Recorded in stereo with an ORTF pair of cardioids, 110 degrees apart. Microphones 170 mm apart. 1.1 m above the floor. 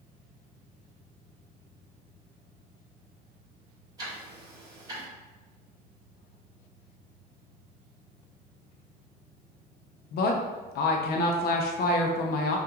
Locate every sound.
4.0 s ticking: 25° right, 1.7 m
10.1 s a woman speaking: 65° left, 0.7 m